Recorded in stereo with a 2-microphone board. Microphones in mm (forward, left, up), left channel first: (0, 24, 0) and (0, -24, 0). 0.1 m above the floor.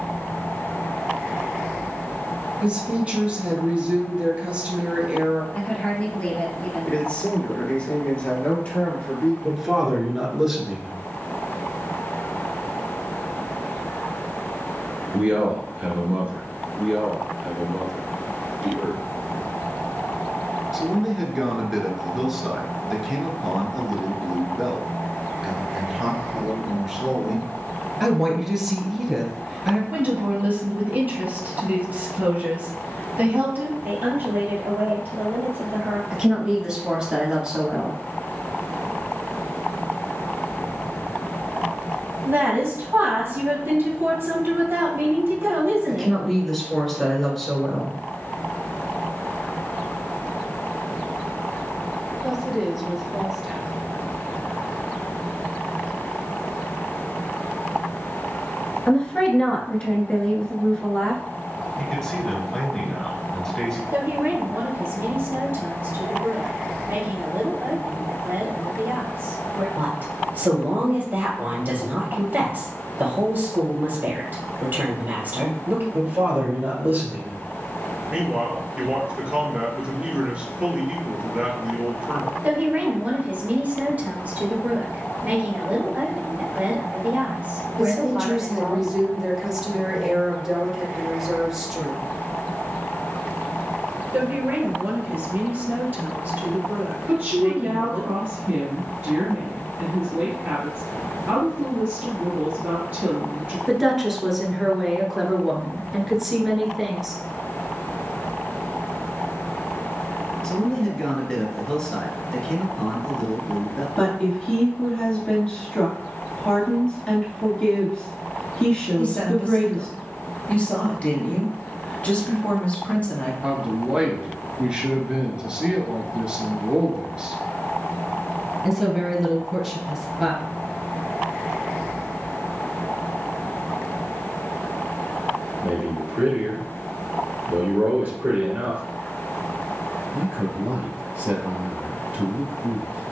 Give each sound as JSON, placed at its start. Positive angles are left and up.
{"t": 2.6, "sound": "a woman speaking", "side_deg": -30, "distance_m": 2.0}
{"t": 5.5, "sound": "a woman speaking", "side_deg": 30, "distance_m": 1.8}
{"t": 6.8, "sound": "a man speaking", "side_deg": 30, "distance_m": 1.9}
{"t": 9.4, "sound": "a man speaking", "side_deg": -10, "distance_m": 1.2}
{"t": 15.1, "sound": "a man speaking", "side_deg": -35, "distance_m": 1.5}
{"t": 16.8, "sound": "a man speaking", "side_deg": 5, "distance_m": 1.3}
{"t": 20.7, "sound": "a man speaking", "side_deg": -5, "distance_m": 1.1}
{"t": 25.4, "sound": "a man speaking", "side_deg": -10, "distance_m": 1.4}
{"t": 28.0, "sound": "a woman speaking", "side_deg": -5, "distance_m": 1.3}
{"t": 29.9, "sound": "a woman speaking", "side_deg": -45, "distance_m": 2.0}
{"t": 33.8, "sound": "a woman speaking", "side_deg": -55, "distance_m": 2.0}
{"t": 36.1, "sound": "a woman speaking", "side_deg": -20, "distance_m": 1.4}
{"t": 42.2, "sound": "a woman speaking", "side_deg": -60, "distance_m": 2.5}
{"t": 45.9, "sound": "a woman speaking", "side_deg": 5, "distance_m": 1.6}
{"t": 52.2, "sound": "a woman speaking", "side_deg": -5, "distance_m": 1.5}
{"t": 58.9, "sound": "a woman speaking", "side_deg": 25, "distance_m": 1.1}
{"t": 61.8, "sound": "a man speaking", "side_deg": 15, "distance_m": 1.6}
{"t": 63.9, "sound": "a woman speaking", "side_deg": -60, "distance_m": 2.0}
{"t": 69.8, "sound": "a woman speaking", "side_deg": -50, "distance_m": 2.5}
{"t": 75.9, "sound": "a man speaking", "side_deg": -45, "distance_m": 2.0}
{"t": 78.1, "sound": "a man speaking", "side_deg": -30, "distance_m": 1.3}
{"t": 82.4, "sound": "a woman speaking", "side_deg": -40, "distance_m": 2.0}
{"t": 87.8, "sound": "a woman speaking", "side_deg": -10, "distance_m": 1.7}
{"t": 94.1, "sound": "a woman speaking", "side_deg": -45, "distance_m": 1.6}
{"t": 97.1, "sound": "a woman speaking", "side_deg": -40, "distance_m": 1.7}
{"t": 103.7, "sound": "a woman speaking", "side_deg": -5, "distance_m": 1.2}
{"t": 110.4, "sound": "a man speaking", "side_deg": 20, "distance_m": 1.3}
{"t": 114.0, "sound": "a woman speaking", "side_deg": 25, "distance_m": 1.5}
{"t": 119.0, "sound": "a woman speaking", "side_deg": 35, "distance_m": 1.7}
{"t": 123.4, "sound": "a man speaking", "side_deg": -20, "distance_m": 1.2}
{"t": 128.6, "sound": "a woman speaking", "side_deg": -5, "distance_m": 1.5}
{"t": 135.6, "sound": "a man speaking", "side_deg": -45, "distance_m": 2.0}
{"t": 140.1, "sound": "a man speaking", "side_deg": -45, "distance_m": 1.8}